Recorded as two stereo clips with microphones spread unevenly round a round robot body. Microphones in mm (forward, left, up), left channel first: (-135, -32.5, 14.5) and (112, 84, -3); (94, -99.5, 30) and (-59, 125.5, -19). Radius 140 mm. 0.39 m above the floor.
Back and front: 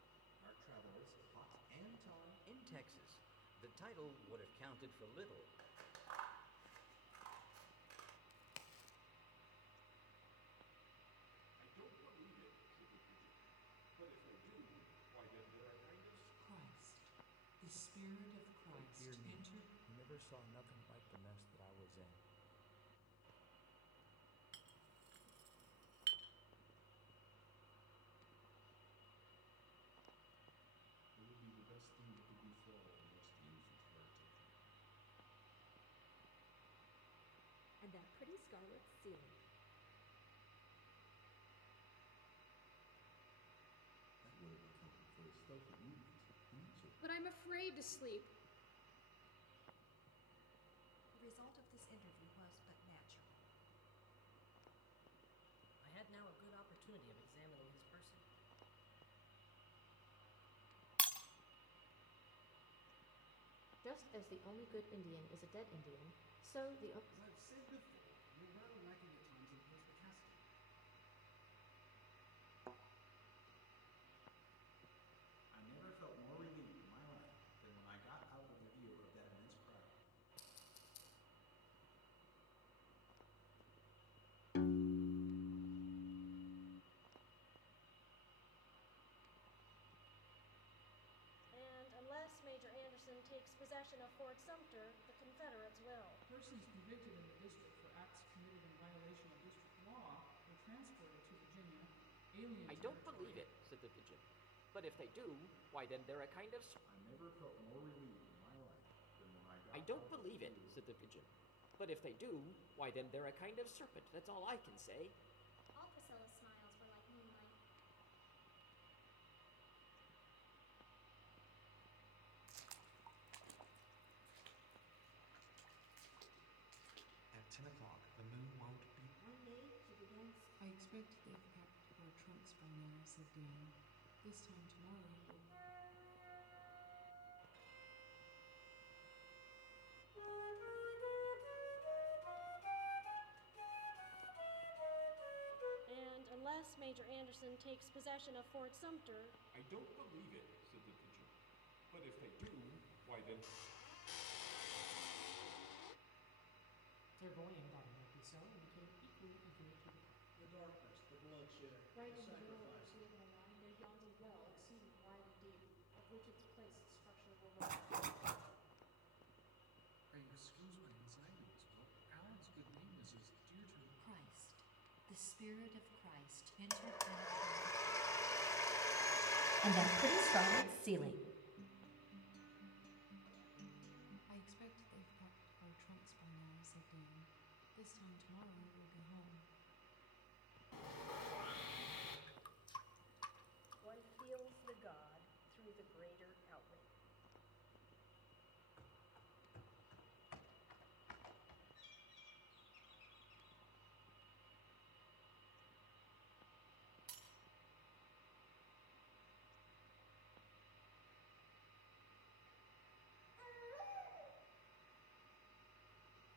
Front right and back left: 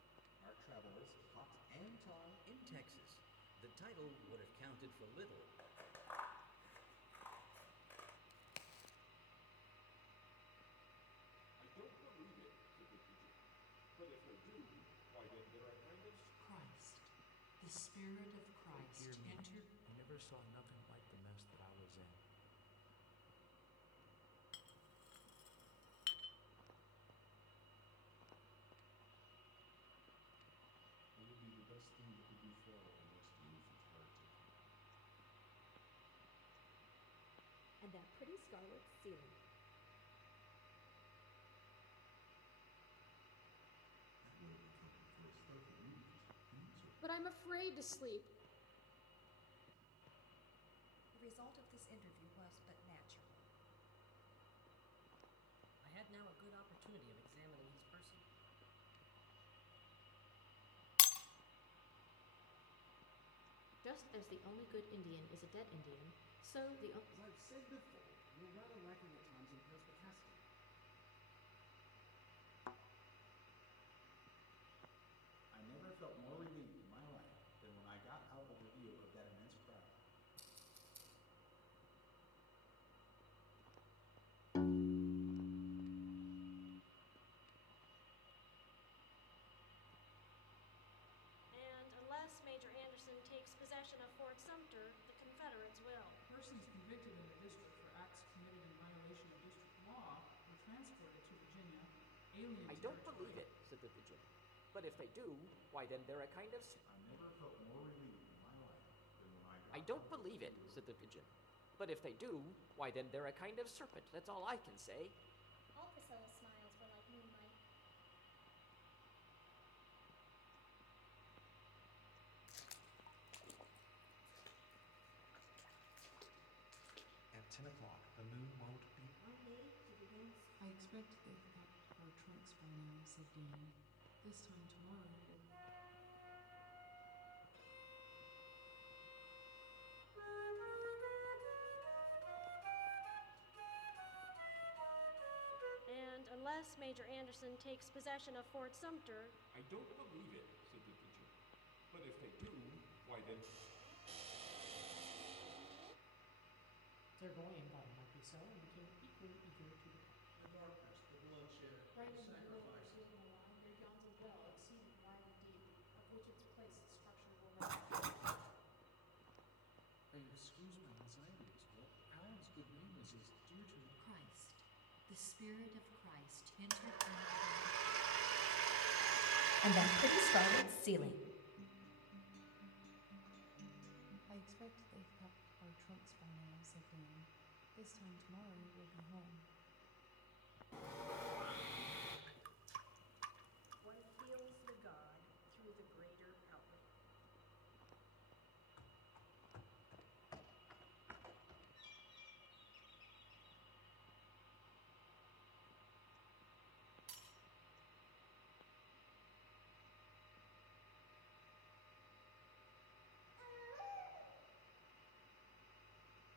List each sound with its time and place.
0.4 s a man speaking: 10° right, 6.5 m
2.5 s a man speaking: 105° left, 1.3 m
5.6 s scissors: 35° left, 0.9 m
8.3 s a crack: 115° right, 1.1 m
11.6 s a man speaking: 10° left, 7 m
16.4 s a woman speaking: 45° right, 3.5 m
18.7 s a man speaking: 75° right, 1.2 m
24.5 s a clink: 25° right, 1.4 m
31.2 s a man speaking: 70° left, 4 m
37.8 s a woman speaking: 120° right, 0.9 m
44.2 s a man speaking: 130° left, 5 m
47.0 s a woman speaking: 140° right, 0.8 m
51.1 s a woman speaking: 110° right, 1.8 m
55.8 s a man speaking: 160° left, 1.6 m
61.0 s breaking glass: 70° right, 1.0 m
63.8 s a woman speaking: 75° right, 1.1 m
67.1 s a man speaking: 45° left, 5 m
72.7 s a thud: 55° right, 0.7 m
75.5 s a man speaking: 135° right, 5 m
80.4 s scissors: 150° right, 7 m
84.5 s a piano: 140° right, 0.6 m
91.5 s a woman speaking: 75° right, 1.4 m
96.3 s a woman speaking: 35° right, 6.5 m
102.7 s a man speaking: 95° left, 1.1 m
106.9 s a man speaking: 60° right, 4.5 m
109.7 s a man speaking: 175° right, 0.8 m
115.8 s a woman speaking: 175° right, 2.5 m
122.5 s footsteps: 10° right, 1.3 m; by 127.1 s 30° left, 4.5 m
127.3 s a man speaking: straight ahead, 3 m
129.2 s a woman speaking: 95° left, 4 m
130.6 s a woman speaking: 80° left, 3.5 m
135.5 s a flute: 95° left, 4.5 m
137.5 s a violin: 10° left, 7 m
140.1 s a flute: 140° left, 3.5 m
145.9 s a woman speaking: 55° left, 0.8 m
149.5 s a man speaking: 80° left, 4 m
152.4 s a squeak: 170° right, 0.5 m
157.2 s a man speaking: 120° right, 3.5 m
160.4 s a man speaking: 135° left, 7 m
161.9 s a woman speaking: 65° right, 9 m
167.6 s a zipper: 85° left, 1.9 m
170.1 s a man speaking: 10° left, 7.5 m
174.0 s a woman speaking: 85° left, 3 m
176.7 s a blender: 125° left, 0.8 m
179.6 s a woman speaking: 60° right, 2.5 m
181.6 s a guitar: 100° left, 5.5 m
184.3 s a woman speaking: 165° right, 1.5 m
190.7 s sawing: 140° right, 3 m
192.3 s a running tap: 130° left, 1.1 m
193.8 s a woman speaking: 120° left, 2.5 m
198.8 s running footsteps: 60° right, 1.8 m; by 201.7 s 160° right, 3 m
201.8 s a bird: 135° right, 3.5 m
207.1 s breaking glass: 80° left, 6.5 m
213.4 s a baby crying: 120° left, 8 m